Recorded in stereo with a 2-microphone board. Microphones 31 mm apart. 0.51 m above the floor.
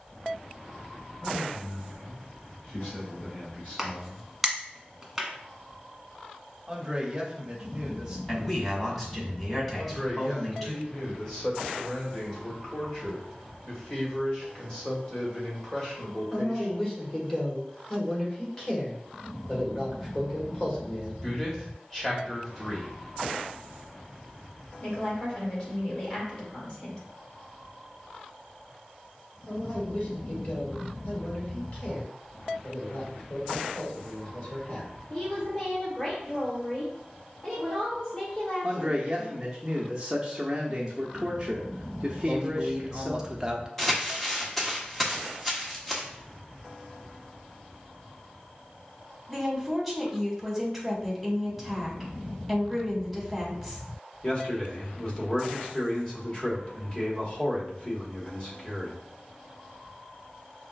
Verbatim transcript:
She said with a happy smile. Andrei Yefimовich knew this. And we have oxygen in the air tanks for only two. Andrei Yefimovich knew that such surroundings were torture to feverish, consumptive, and impressionable patients. Oh, I wish I could go. I wonder if he'd care. But the doctor spoke impulsively. Judith, chapter three. Nikolai Parfenovich immediately acted upon this hint. Oh, I wish I could go. I wonder if he'd care. But the doctor spoke impulsively was her hat. He was a man of great drollery, and it would always make you laugh. Andrei Yefimovich knew that such surroundings were torture to feverish, almost without. The unfortunate youth was intrepid in the attack and rude in the defense. Yesterday was the worst experience of the trip and gave a horrid feeling of insecurity.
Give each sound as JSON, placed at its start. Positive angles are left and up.
{"t": 1.2, "sound": "a man speaking", "side_deg": 50, "distance_m": 1.6}
{"t": 3.8, "sound": "a crack", "side_deg": -5, "distance_m": 1.3}
{"t": 6.7, "sound": "a man speaking", "side_deg": -20, "distance_m": 1.1}
{"t": 8.3, "sound": "a man speaking", "side_deg": 10, "distance_m": 1.9}
{"t": 9.7, "sound": "a man speaking", "side_deg": 25, "distance_m": 2.0}
{"t": 16.3, "sound": "a man speaking", "side_deg": 20, "distance_m": 1.9}
{"t": 21.2, "sound": "a man speaking", "side_deg": 20, "distance_m": 1.9}
{"t": 24.8, "sound": "a woman speaking", "side_deg": 30, "distance_m": 2.0}
{"t": 29.4, "sound": "a man speaking", "side_deg": 45, "distance_m": 1.9}
{"t": 35.1, "sound": "a woman speaking", "side_deg": 15, "distance_m": 1.5}
{"t": 38.6, "sound": "a man speaking", "side_deg": -15, "distance_m": 0.8}
{"t": 42.3, "sound": "a man speaking", "side_deg": -20, "distance_m": 0.7}
{"t": 43.8, "sound": "crumpling", "side_deg": 5, "distance_m": 1.2}
{"t": 49.3, "sound": "a woman speaking", "side_deg": 0, "distance_m": 1.7}
{"t": 54.2, "sound": "a man speaking", "side_deg": 30, "distance_m": 1.5}